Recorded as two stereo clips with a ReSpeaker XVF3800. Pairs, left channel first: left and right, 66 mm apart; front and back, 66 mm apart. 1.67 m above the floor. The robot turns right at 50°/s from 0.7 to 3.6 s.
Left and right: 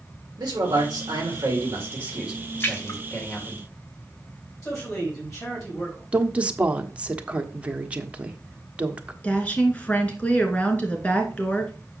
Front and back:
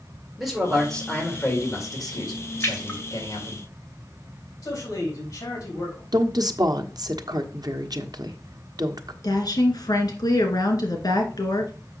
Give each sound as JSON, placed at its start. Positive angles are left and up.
{"t": 0.4, "sound": "a man speaking", "azimuth_deg": -90, "distance_m": 3.5}
{"t": 2.6, "sound": "a splash", "azimuth_deg": 35, "distance_m": 2.5}
{"t": 4.6, "sound": "a man speaking", "azimuth_deg": 45, "distance_m": 4.5}
{"t": 6.1, "sound": "a woman speaking", "azimuth_deg": -160, "distance_m": 1.2}
{"t": 9.2, "sound": "a woman speaking", "azimuth_deg": 25, "distance_m": 2.5}